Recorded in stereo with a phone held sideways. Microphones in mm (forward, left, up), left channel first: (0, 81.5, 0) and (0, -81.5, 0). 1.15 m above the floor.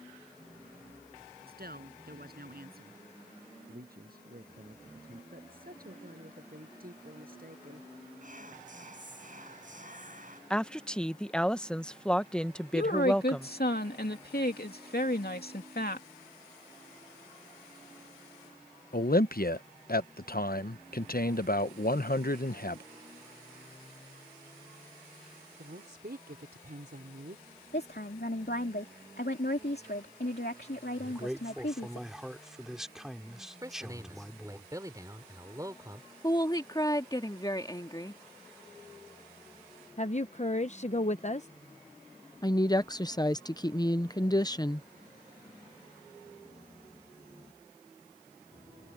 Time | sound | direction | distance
1.5 | a woman speaking | 70° right (ahead or behind) | ?
3.7 | a man speaking | 65° right (ahead or behind) | ?
5.3 | a woman speaking | 60° right (ahead or behind) | ?
8.2 | whispering | 55° right (ahead or behind) | ?
10.5 | a woman speaking | 5° left (ahead or behind) | ?
12.7 | a woman speaking | 70° left (ahead or behind) | ?
18.9 | a man speaking | 65° left (ahead or behind) | ?
25.6 | a woman speaking | 80° right | ?
27.7 | a woman speaking | 80° left | ?
31.0 | a man speaking | 5° right (ahead or behind) | ?
33.6 | a man speaking | 20° right (ahead or behind) | ?
36.2 | a woman speaking | 25° left (ahead or behind) | ?
40.0 | a woman speaking | 45° left (ahead or behind) | ?
42.4 | a woman speaking | 25° left (ahead or behind) | ?